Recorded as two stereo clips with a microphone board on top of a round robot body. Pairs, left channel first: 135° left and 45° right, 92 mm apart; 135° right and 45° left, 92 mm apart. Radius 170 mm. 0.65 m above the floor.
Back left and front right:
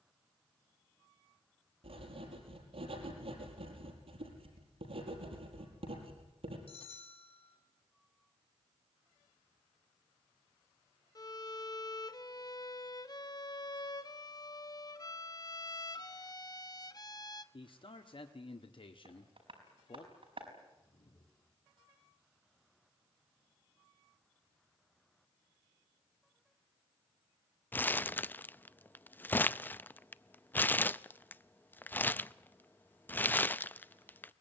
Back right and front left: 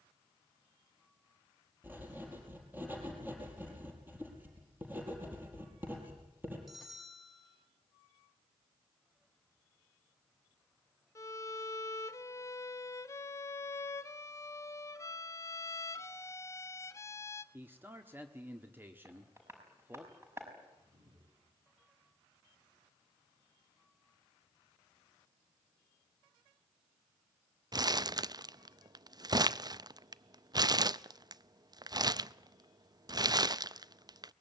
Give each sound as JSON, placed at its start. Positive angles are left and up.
{"t": 1.8, "sound": "writing", "azimuth_deg": -25, "distance_m": 5.0}
{"t": 6.7, "sound": "a bell", "azimuth_deg": 135, "distance_m": 5.0}
{"t": 11.2, "sound": "a violin", "azimuth_deg": 175, "distance_m": 1.4}
{"t": 17.5, "sound": "a man speaking", "azimuth_deg": 115, "distance_m": 1.6}
{"t": 19.1, "sound": "tapping", "azimuth_deg": -20, "distance_m": 5.5}
{"t": 20.7, "sound": "a whoosh", "azimuth_deg": 90, "distance_m": 6.5}
{"t": 27.7, "sound": "crumpling", "azimuth_deg": 70, "distance_m": 0.6}